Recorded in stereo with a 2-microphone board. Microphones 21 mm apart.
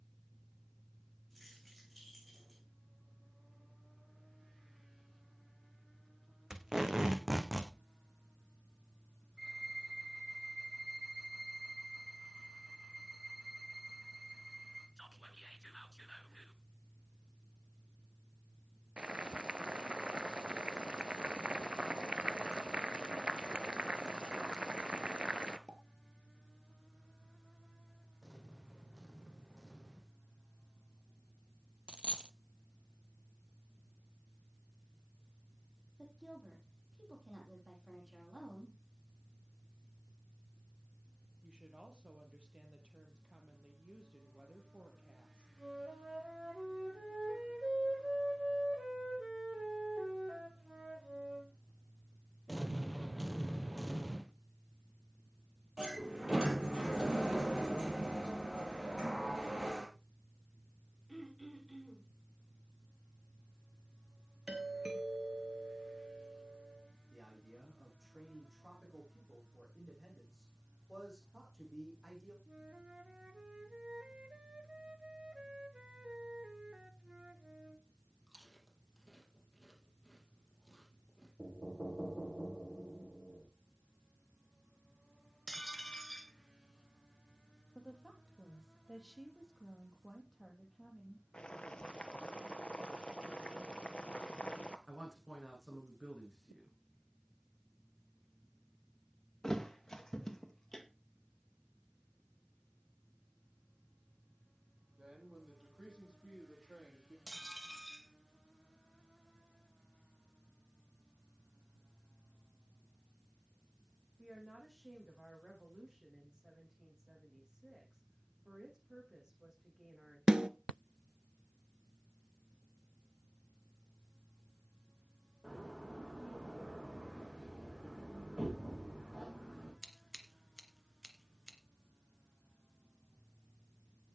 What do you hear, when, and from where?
1.3 s keys jangling: 5° left (ahead or behind), 8 m; by 2.6 s 5° right (ahead or behind), 6.5 m
6.5 s tape being pulled: 30° right (ahead or behind), 1.7 m
9.4 s a violin: 35° right (ahead or behind), 8.5 m
15.0 s whispering: 25° right (ahead or behind), 1.1 m
19.0 s boiling: 55° right (ahead or behind), 0.8 m
25.7 s a pop: 35° right (ahead or behind), 2 m
28.2 s an explosion: 25° right (ahead or behind), 4 m
31.9 s a dropped coin: 60° right (ahead or behind), 0.5 m
36.0 s a woman speaking: 5° right (ahead or behind), 6 m
41.4 s a woman speaking: 50° right (ahead or behind), 3.5 m
45.6 s a flute: 60° right (ahead or behind), 5 m
52.5 s an explosion: centre (ahead or behind), 2.5 m
55.8 s a sliding door: 40° right (ahead or behind), 3 m
61.1 s throat clearing: 25° right (ahead or behind), 5.5 m
64.5 s a doorbell: 40° right (ahead or behind), 3 m
67.1 s a man speaking: 30° right (ahead or behind), 8 m
72.5 s a flute: 50° right (ahead or behind), 1.0 m
78.3 s chewing: 5° left (ahead or behind), 4 m
81.4 s knocking: 60° right (ahead or behind), 4 m
85.5 s dishes clattering: 35° left (ahead or behind), 1.2 m
87.8 s a woman speaking: centre (ahead or behind), 3.5 m
91.3 s boiling: 55° left (ahead or behind), 1.0 m
94.9 s a man speaking: 35° right (ahead or behind), 8.5 m
99.4 s a thud: 30° left (ahead or behind), 2.5 m
105.0 s a man speaking: 35° right (ahead or behind), 5.5 m
107.3 s dishes clattering: 15° left (ahead or behind), 2.5 m
114.2 s a woman speaking: 35° right (ahead or behind), 7 m
120.3 s a snare drum: 50° right (ahead or behind), 0.5 m
125.4 s a door slam: 30° right (ahead or behind), 7.5 m
129.8 s scissors: 5° right (ahead or behind), 2.0 m